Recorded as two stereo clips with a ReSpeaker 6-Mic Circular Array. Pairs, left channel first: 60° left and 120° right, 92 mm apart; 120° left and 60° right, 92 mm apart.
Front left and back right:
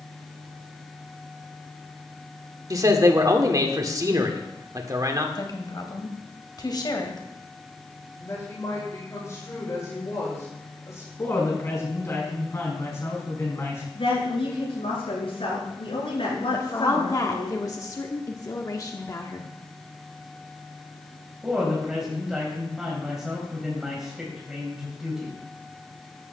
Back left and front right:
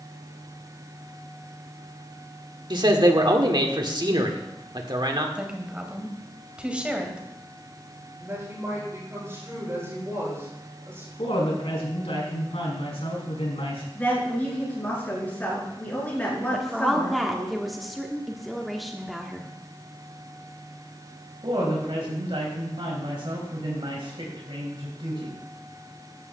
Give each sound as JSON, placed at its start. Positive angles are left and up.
{"t": 2.7, "sound": "a man speaking", "azimuth_deg": -80, "distance_m": 1.8}
{"t": 5.3, "sound": "a woman speaking", "azimuth_deg": 20, "distance_m": 2.5}
{"t": 8.2, "sound": "a woman speaking", "azimuth_deg": 0, "distance_m": 7.5}
{"t": 11.2, "sound": "a woman speaking", "azimuth_deg": 120, "distance_m": 5.5}
{"t": 13.9, "sound": "a woman speaking", "azimuth_deg": 45, "distance_m": 8.5}
{"t": 16.5, "sound": "a woman speaking", "azimuth_deg": 30, "distance_m": 1.2}
{"t": 21.4, "sound": "a woman speaking", "azimuth_deg": -35, "distance_m": 4.0}